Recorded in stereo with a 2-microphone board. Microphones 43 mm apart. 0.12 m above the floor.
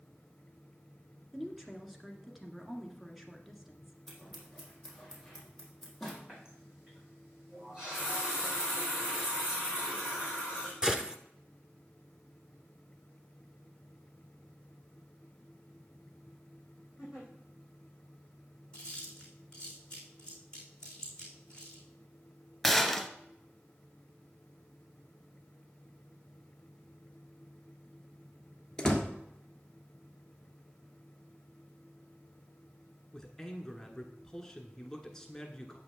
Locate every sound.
1.3 s a woman speaking: centre (ahead or behind), 1.5 m
4.1 s scissors: 5° left (ahead or behind), 3.5 m
6.3 s a running tap: 20° right (ahead or behind), 5.5 m
10.8 s a gunshot: 15° right (ahead or behind), 0.7 m
17.0 s a giggle: 20° right (ahead or behind), 7 m
18.7 s chewing: 20° left (ahead or behind), 4 m
22.6 s a gunshot: centre (ahead or behind), 0.9 m
28.8 s a door slam: 20° left (ahead or behind), 1.5 m
33.1 s a man speaking: 15° left (ahead or behind), 1.2 m